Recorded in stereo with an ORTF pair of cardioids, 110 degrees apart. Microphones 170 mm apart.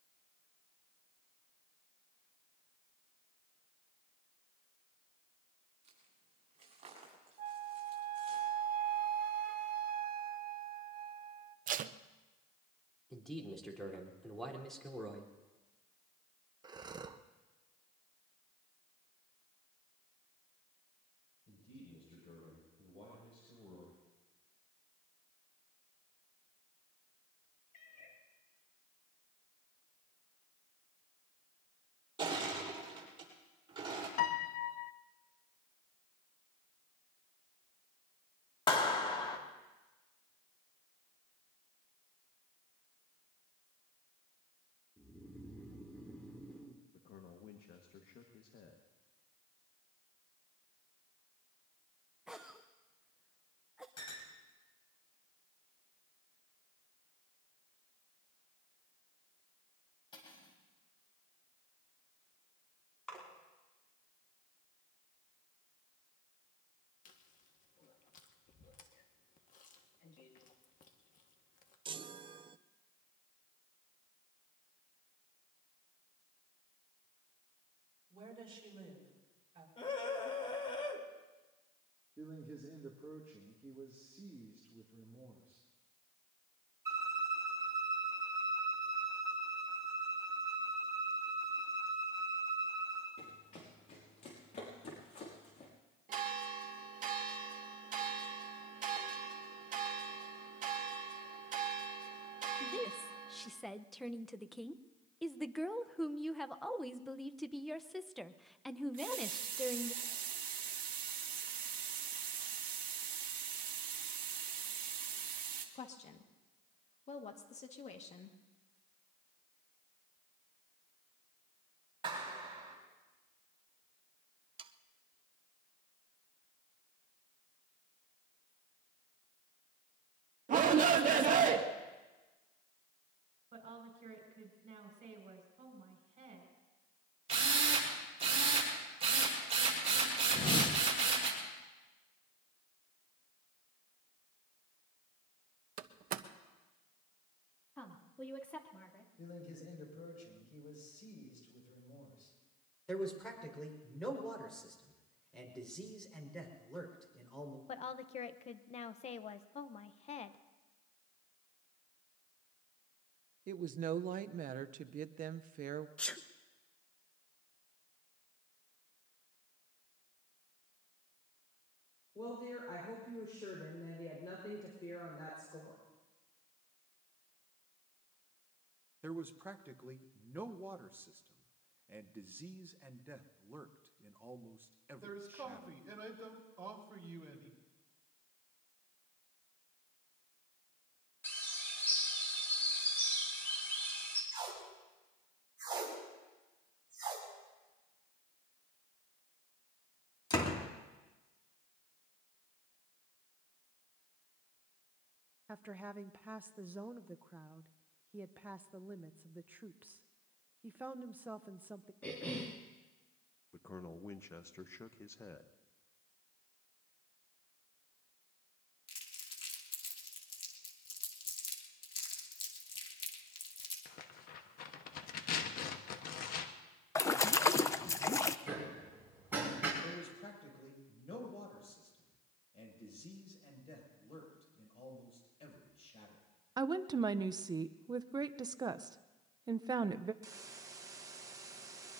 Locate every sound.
5.8 s footsteps: 40° right, 7.5 m; by 8.4 s 35° right, 9 m
7.4 s a flute: 60° right, 0.8 m
11.7 s tape being pulled: 55° right, 0.6 m
13.1 s a man speaking: 5° left, 3.5 m
16.6 s breathing: 25° right, 0.9 m
21.5 s a man speaking: 40° left, 6 m
27.7 s a cat meowing: 60° left, 3.5 m
32.2 s crushing: 30° right, 8 m
34.2 s a piano: 50° left, 0.6 m
38.7 s a clap: 30° left, 2.5 m
45.0 s snoring: 5° left, 2 m
46.9 s a man speaking: 70° left, 1.6 m
52.3 s a cough: 5° right, 0.8 m
54.0 s a clink: 30° left, 5.5 m
60.1 s cutlery clinking: 30° left, 4.5 m
63.1 s a splash: 5° left, 5.5 m
67.0 s chewing: 55° left, 1.6 m
71.8 s a chime: 30° right, 0.5 m
78.1 s a woman speaking: 30° right, 6.5 m
79.8 s a scream: 35° left, 3.5 m
82.2 s a man speaking: 15° right, 2.5 m
86.8 s a violin: 20° right, 9 m
93.2 s running footsteps: 45° left, 6 m
96.1 s a bell: 50° right, 2.5 m
102.6 s a woman speaking: straight ahead, 0.8 m
108.9 s a running tap: 55° right, 2 m
115.8 s a woman speaking: 40° left, 1.7 m
122.0 s a clap: 30° right, 9 m
124.6 s sawing: 30° right, 0.7 m
130.5 s a shout: 55° right, 2 m
133.5 s a woman speaking: 45° right, 6 m
137.3 s a drill: 35° right, 7 m
140.3 s a whoosh: 30° left, 1.3 m
145.8 s a door slam: 60° right, 0.9 m
147.8 s a woman speaking: 10° left, 2.5 m
149.2 s a man speaking: 50° left, 6 m
152.9 s a man speaking: 5° left, 5 m
157.7 s a woman speaking: 40° left, 0.9 m
163.5 s a woman speaking: 55° right, 0.7 m
166.0 s a sneeze: 5° left, 1.1 m
172.2 s a woman speaking: 25° left, 5 m
179.0 s a man speaking: 10° right, 1.0 m
185.0 s a man speaking: 20° right, 4 m
191.2 s a bird: 10° left, 4.5 m
194.3 s tape being pulled: 25° right, 6 m
200.3 s a door slam: 25° left, 2.5 m
205.5 s a woman speaking: 10° right, 0.9 m
212.0 s a cough: 10° left, 2.5 m
213.5 s a man speaking: 15° left, 0.9 m
218.9 s crumpling: 35° left, 2.5 m
223.8 s tearing paper: 65° left, 1.2 m
226.9 s a splash: 20° left, 0.7 m
228.5 s hammering: 10° right, 6.5 m
229.8 s a man speaking: 40° left, 6.5 m
236.6 s a woman speaking: 25° right, 0.7 m
240.2 s a hiss: 20° right, 1.2 m